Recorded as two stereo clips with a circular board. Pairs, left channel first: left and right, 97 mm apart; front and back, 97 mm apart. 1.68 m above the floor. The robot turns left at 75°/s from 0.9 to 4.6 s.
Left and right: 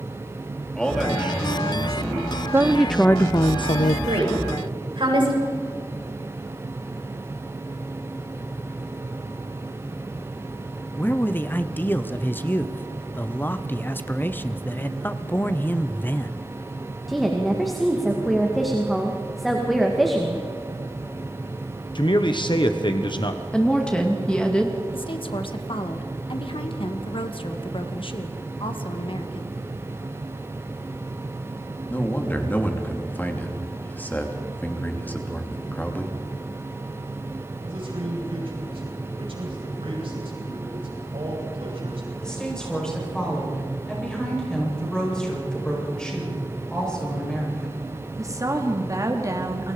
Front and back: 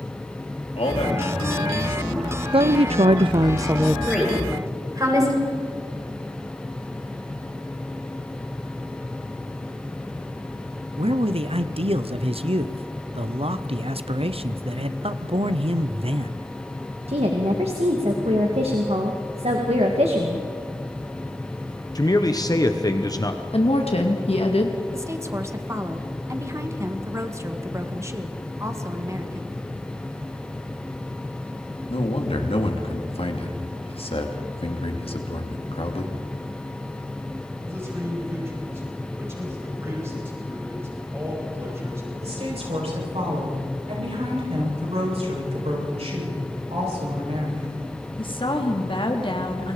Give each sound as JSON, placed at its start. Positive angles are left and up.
{"t": 0.8, "sound": "a man speaking", "azimuth_deg": 5, "distance_m": 3.5}
{"t": 2.5, "sound": "a woman speaking", "azimuth_deg": -155, "distance_m": 0.5}
{"t": 4.1, "sound": "a woman speaking", "azimuth_deg": -85, "distance_m": 7.0}
{"t": 11.0, "sound": "a man speaking", "azimuth_deg": 160, "distance_m": 0.9}
{"t": 17.1, "sound": "a woman speaking", "azimuth_deg": 180, "distance_m": 2.5}
{"t": 21.9, "sound": "a man speaking", "azimuth_deg": 50, "distance_m": 1.2}
{"t": 23.5, "sound": "a woman speaking", "azimuth_deg": 10, "distance_m": 2.0}
{"t": 24.9, "sound": "a woman speaking", "azimuth_deg": 120, "distance_m": 1.8}
{"t": 31.9, "sound": "a man speaking", "azimuth_deg": 20, "distance_m": 3.0}
{"t": 37.6, "sound": "a man speaking", "azimuth_deg": -115, "distance_m": 9.5}
{"t": 42.2, "sound": "a woman speaking", "azimuth_deg": 170, "distance_m": 9.0}
{"t": 48.2, "sound": "a woman speaking", "azimuth_deg": -35, "distance_m": 3.0}